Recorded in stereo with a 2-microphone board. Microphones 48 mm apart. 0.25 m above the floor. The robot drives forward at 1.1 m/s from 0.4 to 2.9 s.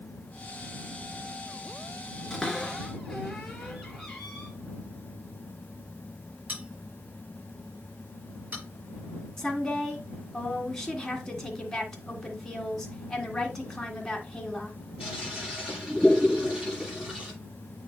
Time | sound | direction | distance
2.3 | a cupboard door | 5° left (ahead or behind) | 2 m
6.5 | a bell | 35° right (ahead or behind) | 6 m
9.4 | a woman speaking | 10° left (ahead or behind) | 2.0 m
15.0 | a toilet flushing | 25° right (ahead or behind) | 7 m